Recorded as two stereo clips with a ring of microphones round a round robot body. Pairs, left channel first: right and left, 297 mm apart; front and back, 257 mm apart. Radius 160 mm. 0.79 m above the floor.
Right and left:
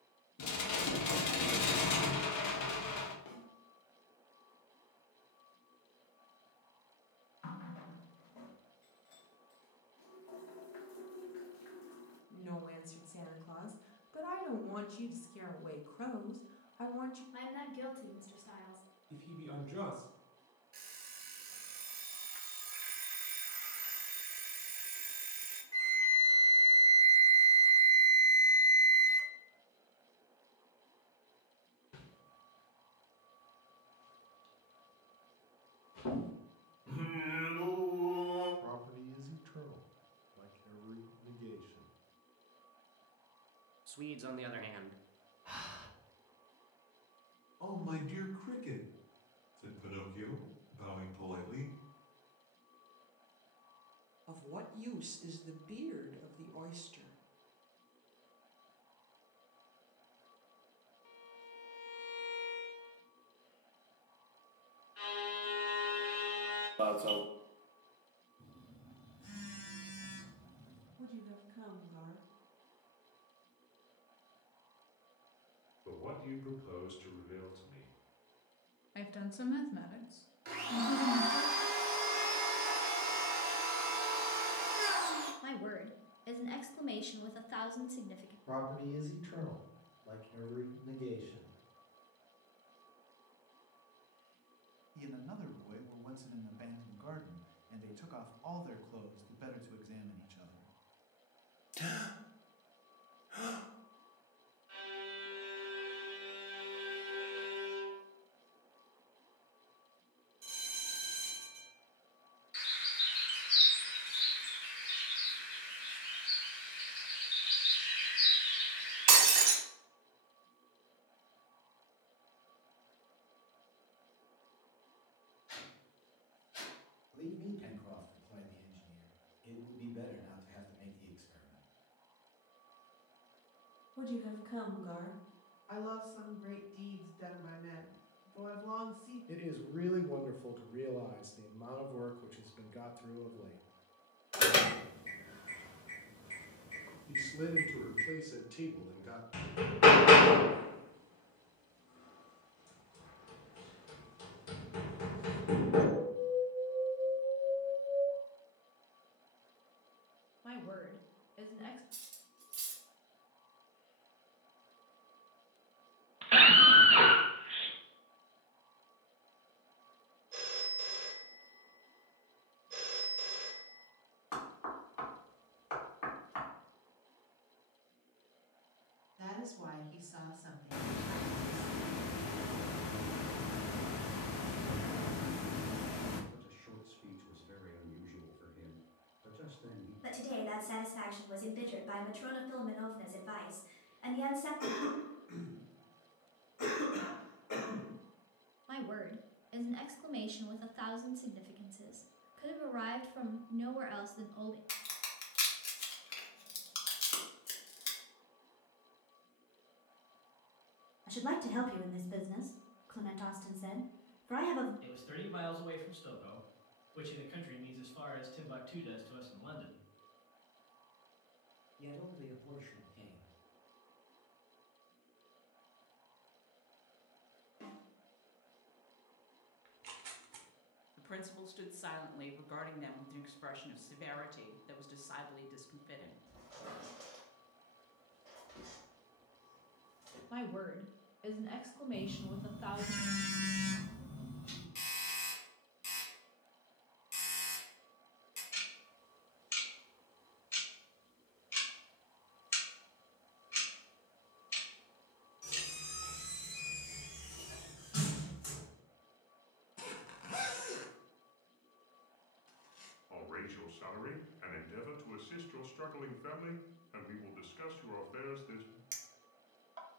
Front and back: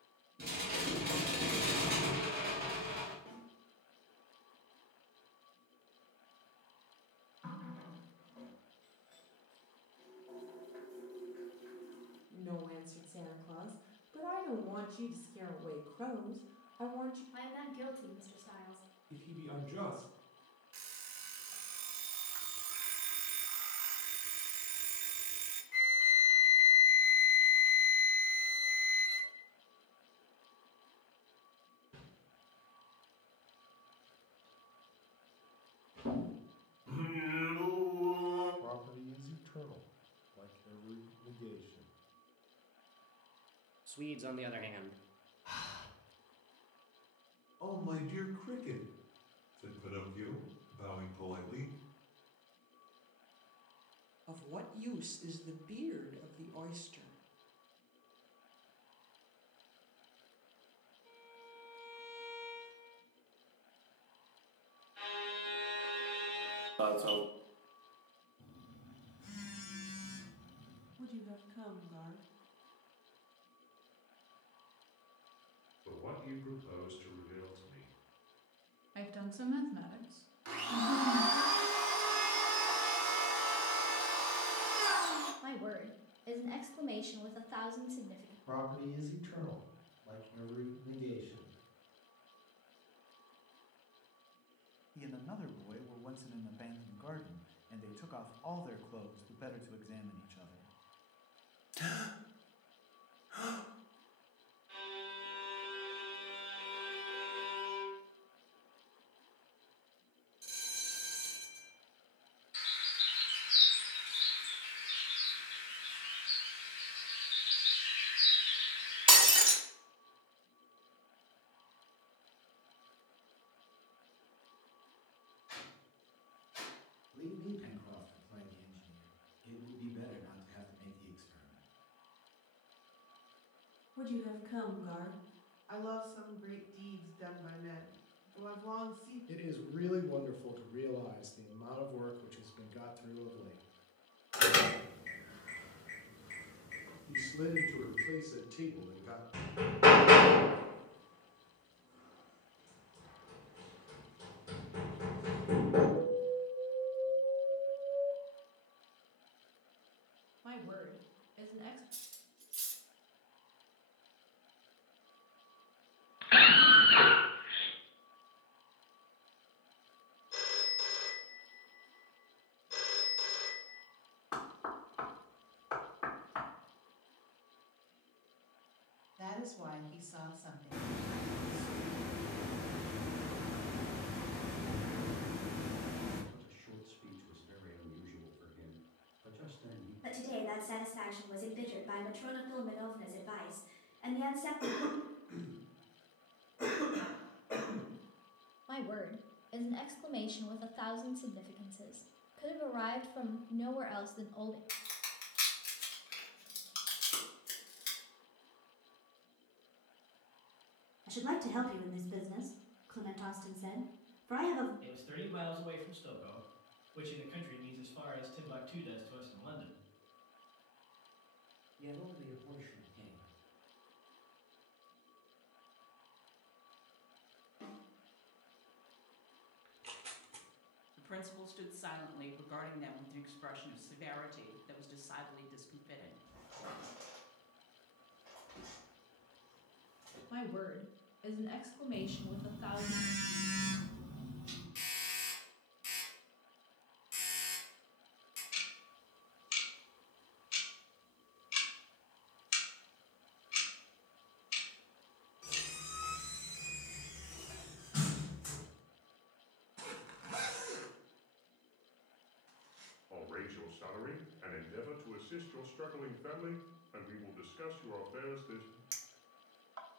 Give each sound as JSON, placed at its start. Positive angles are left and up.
{"t": 0.4, "sound": "dishes clattering", "azimuth_deg": -120, "distance_m": 0.7}
{"t": 3.2, "sound": "a snare drum", "azimuth_deg": -110, "distance_m": 1.0}
{"t": 7.4, "sound": "a running tap", "azimuth_deg": -95, "distance_m": 0.8}
{"t": 12.3, "sound": "a woman speaking", "azimuth_deg": -110, "distance_m": 1.1}
{"t": 17.3, "sound": "a woman speaking", "azimuth_deg": -45, "distance_m": 1.3}
{"t": 19.1, "sound": "a man speaking", "azimuth_deg": 140, "distance_m": 2.5}
{"t": 20.7, "sound": "an alarm clock", "azimuth_deg": 155, "distance_m": 0.5}
{"t": 25.7, "sound": "a flute", "azimuth_deg": -10, "distance_m": 0.8}
{"t": 31.9, "sound": "a whoosh", "azimuth_deg": -130, "distance_m": 0.8}
{"t": 36.9, "sound": "singing", "azimuth_deg": -175, "distance_m": 2.0}
{"t": 38.6, "sound": "a man speaking", "azimuth_deg": 70, "distance_m": 0.7}
{"t": 43.9, "sound": "a man speaking", "azimuth_deg": 125, "distance_m": 0.6}
{"t": 45.5, "sound": "breathing", "azimuth_deg": 5, "distance_m": 0.7}
{"t": 47.6, "sound": "a man speaking", "azimuth_deg": -65, "distance_m": 1.7}
{"t": 54.3, "sound": "a woman speaking", "azimuth_deg": 140, "distance_m": 0.8}
{"t": 61.0, "sound": "a violin", "azimuth_deg": -115, "distance_m": 0.5}
{"t": 65.0, "sound": "a violin", "azimuth_deg": -90, "distance_m": 1.1}
{"t": 66.8, "sound": "an alarm", "azimuth_deg": 150, "distance_m": 0.6}
{"t": 68.4, "sound": "a phone buzzing", "azimuth_deg": -15, "distance_m": 1.3}
{"t": 71.0, "sound": "a woman speaking", "azimuth_deg": 115, "distance_m": 1.1}
{"t": 75.8, "sound": "a man speaking", "azimuth_deg": -45, "distance_m": 2.0}
{"t": 79.0, "sound": "a woman speaking", "azimuth_deg": -145, "distance_m": 0.7}
{"t": 80.5, "sound": "a blender", "azimuth_deg": 150, "distance_m": 0.9}
{"t": 85.4, "sound": "a woman speaking", "azimuth_deg": -110, "distance_m": 0.7}
{"t": 88.5, "sound": "a man speaking", "azimuth_deg": -40, "distance_m": 1.8}
{"t": 95.0, "sound": "a man speaking", "azimuth_deg": 80, "distance_m": 0.7}
{"t": 101.7, "sound": "a gasp", "azimuth_deg": -25, "distance_m": 0.7}
{"t": 104.7, "sound": "a violin", "azimuth_deg": 135, "distance_m": 1.1}
{"t": 110.4, "sound": "a bell", "azimuth_deg": 145, "distance_m": 1.9}
{"t": 112.5, "sound": "a bird", "azimuth_deg": -30, "distance_m": 2.0}
{"t": 119.1, "sound": "breaking glass", "azimuth_deg": 105, "distance_m": 0.9}
{"t": 125.5, "sound": "a whoosh", "azimuth_deg": -40, "distance_m": 2.5}
{"t": 127.1, "sound": "a man speaking", "azimuth_deg": -30, "distance_m": 2.5}
{"t": 134.0, "sound": "a woman speaking", "azimuth_deg": -15, "distance_m": 1.5}
{"t": 135.7, "sound": "a woman speaking", "azimuth_deg": -160, "distance_m": 2.5}
{"t": 139.3, "sound": "a man speaking", "azimuth_deg": -10, "distance_m": 0.9}
{"t": 144.3, "sound": "an alarm", "azimuth_deg": -25, "distance_m": 1.6}
{"t": 147.1, "sound": "a man speaking", "azimuth_deg": -25, "distance_m": 2.0}
{"t": 149.3, "sound": "hammering", "azimuth_deg": -100, "distance_m": 1.4}
{"t": 156.0, "sound": "an alarm", "azimuth_deg": -165, "distance_m": 1.0}
{"t": 160.4, "sound": "a woman speaking", "azimuth_deg": -175, "distance_m": 0.9}
{"t": 161.9, "sound": "cutlery clinking", "azimuth_deg": 135, "distance_m": 0.9}
{"t": 166.2, "sound": "a scream", "azimuth_deg": 30, "distance_m": 1.0}
{"t": 170.3, "sound": "a phone ringing", "azimuth_deg": 25, "distance_m": 0.6}
{"t": 174.3, "sound": "knocking", "azimuth_deg": -75, "distance_m": 2.0}
{"t": 179.2, "sound": "a woman speaking", "azimuth_deg": 125, "distance_m": 1.4}
{"t": 180.7, "sound": "a hiss", "azimuth_deg": -85, "distance_m": 0.8}
{"t": 186.3, "sound": "a man speaking", "azimuth_deg": 175, "distance_m": 2.5}
{"t": 190.0, "sound": "a woman speaking", "azimuth_deg": -55, "distance_m": 1.4}
{"t": 194.6, "sound": "a cough", "azimuth_deg": -85, "distance_m": 1.9}
{"t": 198.7, "sound": "a woman speaking", "azimuth_deg": 70, "distance_m": 0.8}
{"t": 204.7, "sound": "a crack", "azimuth_deg": -55, "distance_m": 1.1}
{"t": 211.1, "sound": "a woman speaking", "azimuth_deg": -175, "distance_m": 1.3}
{"t": 214.8, "sound": "a man speaking", "azimuth_deg": -140, "distance_m": 1.9}
{"t": 221.8, "sound": "a man speaking", "azimuth_deg": -150, "distance_m": 1.2}
{"t": 227.6, "sound": "a snare drum", "azimuth_deg": -25, "distance_m": 1.7}
{"t": 229.7, "sound": "tearing paper", "azimuth_deg": 115, "distance_m": 0.7}
{"t": 231.0, "sound": "a woman speaking", "azimuth_deg": -45, "distance_m": 0.7}
{"t": 236.3, "sound": "a squeak", "azimuth_deg": 160, "distance_m": 2.5}
{"t": 240.3, "sound": "a woman speaking", "azimuth_deg": -5, "distance_m": 1.0}
{"t": 241.9, "sound": "a phone buzzing", "azimuth_deg": -175, "distance_m": 1.0}
{"t": 244.8, "sound": "a doorbell", "azimuth_deg": -30, "distance_m": 2.0}
{"t": 248.5, "sound": "ticking", "azimuth_deg": -10, "distance_m": 1.0}
{"t": 255.4, "sound": "a squeak", "azimuth_deg": -85, "distance_m": 2.0}
{"t": 259.8, "sound": "a zipper", "azimuth_deg": -145, "distance_m": 0.7}
{"t": 263.1, "sound": "a man speaking", "azimuth_deg": -100, "distance_m": 1.1}
{"t": 268.9, "sound": "a clink", "azimuth_deg": 155, "distance_m": 0.7}